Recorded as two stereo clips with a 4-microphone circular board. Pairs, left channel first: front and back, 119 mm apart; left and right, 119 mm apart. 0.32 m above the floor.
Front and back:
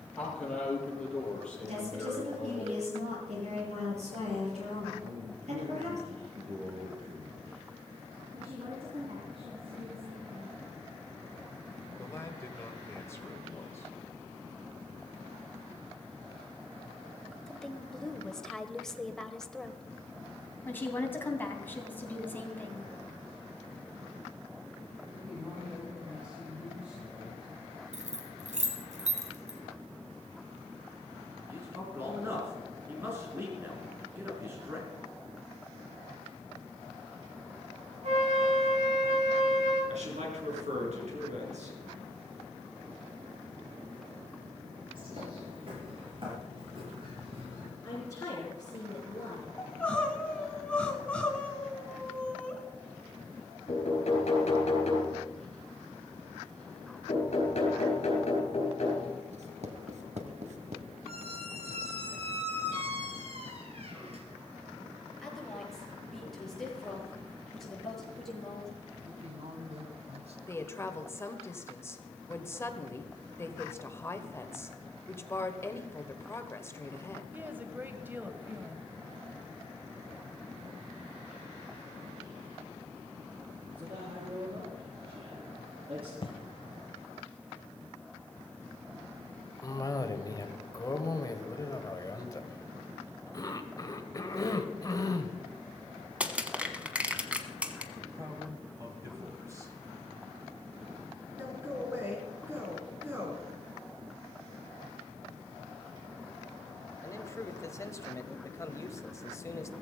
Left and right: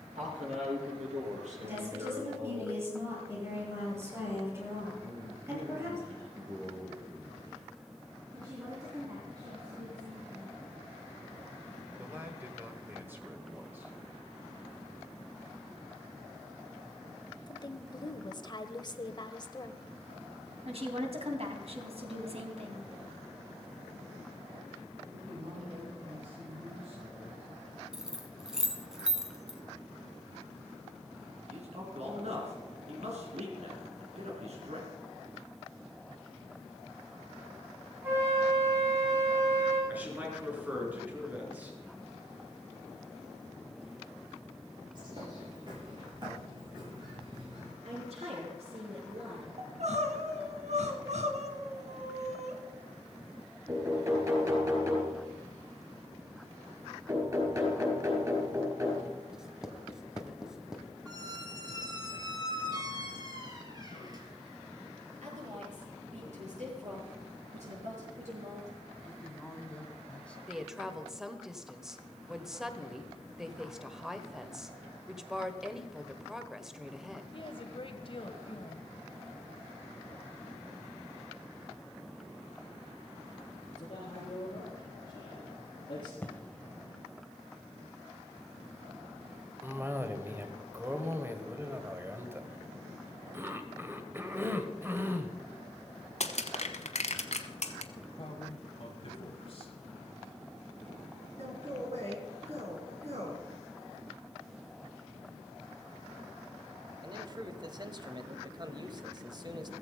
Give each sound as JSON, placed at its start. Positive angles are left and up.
{"t": 0.2, "sound": "a man speaking", "azimuth_deg": -80, "distance_m": 7.0}
{"t": 1.6, "sound": "a woman speaking", "azimuth_deg": -160, "distance_m": 9.0}
{"t": 5.0, "sound": "a man speaking", "azimuth_deg": -145, "distance_m": 3.5}
{"t": 8.3, "sound": "a woman speaking", "azimuth_deg": -145, "distance_m": 3.5}
{"t": 12.0, "sound": "a man speaking", "azimuth_deg": -35, "distance_m": 1.5}
{"t": 17.5, "sound": "a woman speaking", "azimuth_deg": 80, "distance_m": 1.1}
{"t": 20.6, "sound": "a woman speaking", "azimuth_deg": -70, "distance_m": 3.0}
{"t": 25.1, "sound": "a man speaking", "azimuth_deg": -100, "distance_m": 3.0}
{"t": 27.9, "sound": "keys jangling", "azimuth_deg": -175, "distance_m": 2.5}
{"t": 31.5, "sound": "a man speaking", "azimuth_deg": -110, "distance_m": 3.5}
{"t": 38.0, "sound": "a flute", "azimuth_deg": -160, "distance_m": 8.5}
{"t": 39.9, "sound": "a man speaking", "azimuth_deg": -165, "distance_m": 5.5}
{"t": 45.0, "sound": "a bird", "azimuth_deg": -140, "distance_m": 8.0}
{"t": 47.8, "sound": "a woman speaking", "azimuth_deg": -65, "distance_m": 5.0}
{"t": 49.6, "sound": "crying", "azimuth_deg": -80, "distance_m": 1.8}
{"t": 53.7, "sound": "knocking", "azimuth_deg": -30, "distance_m": 4.5}
{"t": 59.3, "sound": "writing", "azimuth_deg": -175, "distance_m": 1.3}
{"t": 61.0, "sound": "a squeak", "azimuth_deg": -145, "distance_m": 3.0}
{"t": 65.2, "sound": "a woman speaking", "azimuth_deg": -90, "distance_m": 6.5}
{"t": 69.1, "sound": "a man speaking", "azimuth_deg": 170, "distance_m": 1.9}
{"t": 70.5, "sound": "a woman speaking", "azimuth_deg": -10, "distance_m": 1.3}
{"t": 77.3, "sound": "a woman speaking", "azimuth_deg": 110, "distance_m": 1.5}
{"t": 83.8, "sound": "a man speaking", "azimuth_deg": 140, "distance_m": 6.5}
{"t": 86.2, "sound": "an explosion", "azimuth_deg": 15, "distance_m": 1.0}
{"t": 89.6, "sound": "a cough", "azimuth_deg": -35, "distance_m": 1.5}
{"t": 96.2, "sound": "crushing", "azimuth_deg": 100, "distance_m": 1.3}
{"t": 98.0, "sound": "a man speaking", "azimuth_deg": 120, "distance_m": 1.6}
{"t": 101.4, "sound": "a man speaking", "azimuth_deg": -110, "distance_m": 5.5}
{"t": 107.0, "sound": "a man speaking", "azimuth_deg": -55, "distance_m": 1.2}